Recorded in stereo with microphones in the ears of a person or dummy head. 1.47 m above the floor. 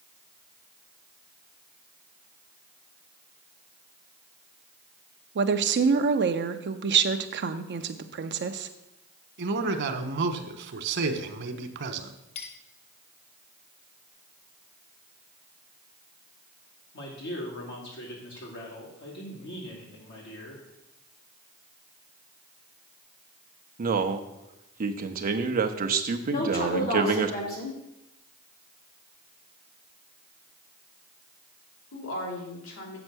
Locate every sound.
5.3 s a woman speaking: 50° right (ahead or behind), 0.5 m
9.4 s a man speaking: 65° right (ahead or behind), 1.0 m
12.3 s a clink: 60° left (ahead or behind), 1.3 m
16.9 s a man speaking: 65° left (ahead or behind), 2.5 m
23.8 s a man speaking: 35° right (ahead or behind), 0.7 m
26.3 s a woman speaking: 50° left (ahead or behind), 2.5 m
31.9 s a woman speaking: 80° left, 2.5 m